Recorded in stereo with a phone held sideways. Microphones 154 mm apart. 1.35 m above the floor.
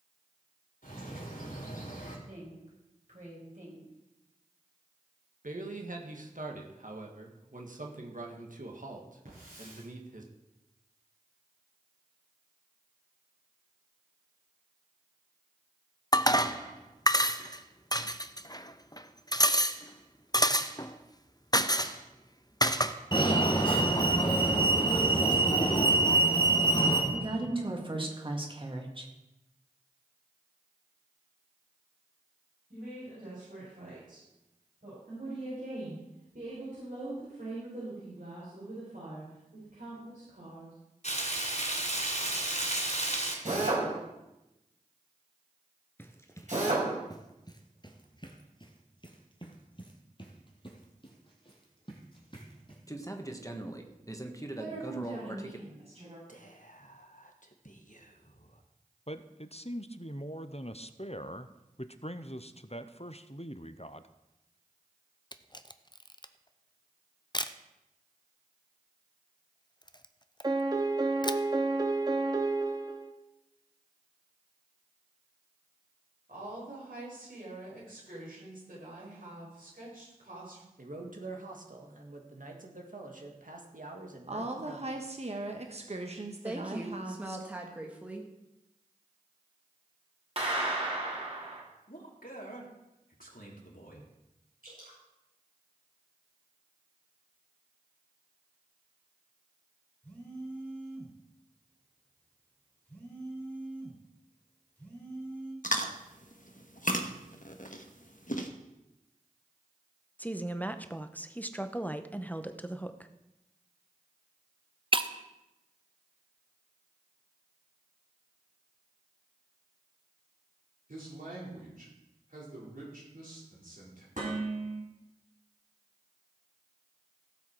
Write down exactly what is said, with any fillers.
Barely had he started, however, when something brought him to a halt, and beneath his We got into our first class carriage. And what do you gain? Be able to load the frame of the looking glass over the fire with countless cards. To savages generally, it is imputed a guttural articulation. But it seems to be more than a spare, which brings us to that first lead we got. All the High Sierra excursions that I have sketched caused They rode to their hostel, and with the knights of their fellowship passed the hours in all mirth the and High revelry. Sierra excursions that Thank I you, have smiled Tad gratefully. Walker! exclaimed the boy. Seizing a matchbox, he struck a light and held it to the hook. His language has the richness and syntax.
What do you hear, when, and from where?
0.8 s a bird: 70° left (ahead or behind), 3.5 m
2.3 s a woman speaking: 60° right (ahead or behind), 5.5 m
5.4 s a man speaking: 65° right (ahead or behind), 1.7 m
9.2 s a hiss: 70° right (ahead or behind), 8 m
16.1 s dishes clattering: 25° left (ahead or behind), 0.5 m
23.1 s a fire alarm: 30° left (ahead or behind), 2 m
27.1 s a woman speaking: 35° right (ahead or behind), 2 m
32.7 s a woman speaking: 80° right, 7.5 m
35.0 s a woman speaking: 85° right, 5.5 m
41.0 s frying: 55° left (ahead or behind), 3 m
43.5 s a drill: 60° right (ahead or behind), 5 m
46.0 s running footsteps: 15° left (ahead or behind), 1.3 m; by 52.8 s 35° left (ahead or behind), 4 m
52.9 s a man speaking: 25° left (ahead or behind), 1.4 m
54.6 s a woman speaking: 45° right (ahead or behind), 8 m
56.3 s whispering: 65° left (ahead or behind), 1.5 m
59.1 s a man speaking: 45° left (ahead or behind), 0.6 m
65.3 s a camera shutter: 30° left (ahead or behind), 0.5 m
70.4 s a piano: 25° right (ahead or behind), 0.8 m
76.3 s a woman speaking: 75° right (ahead or behind), 6 m
80.8 s a man speaking: 70° right (ahead or behind), 1.9 m
84.3 s a woman speaking: 45° right (ahead or behind), 1.0 m
86.4 s a woman speaking: 10° right (ahead or behind), 1.4 m
90.4 s a clap: 45° right (ahead or behind), 3 m
91.9 s a man speaking: 85° left, 2.5 m
94.6 s dripping: 85° right, 5.5 m
100.0 s a phone buzzing: 10° left (ahead or behind), 5.5 m
105.6 s chewing: 65° left (ahead or behind), 1.1 m
110.2 s a woman speaking: 10° left (ahead or behind), 0.8 m
114.9 s breaking glass: 35° right (ahead or behind), 0.5 m
120.9 s a man speaking: 75° right (ahead or behind), 4.5 m
124.2 s dishes clattering: 70° right (ahead or behind), 5.5 m